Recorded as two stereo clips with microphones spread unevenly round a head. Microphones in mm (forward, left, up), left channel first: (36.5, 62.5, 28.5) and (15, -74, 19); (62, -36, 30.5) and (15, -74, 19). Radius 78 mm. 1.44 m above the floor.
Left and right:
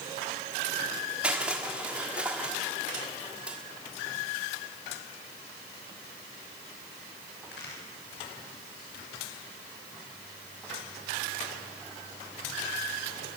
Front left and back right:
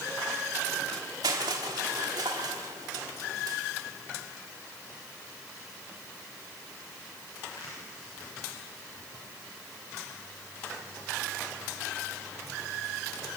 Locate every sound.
1.2 s crushing: 175° left, 1.4 m
7.5 s a crack: 90° left, 7 m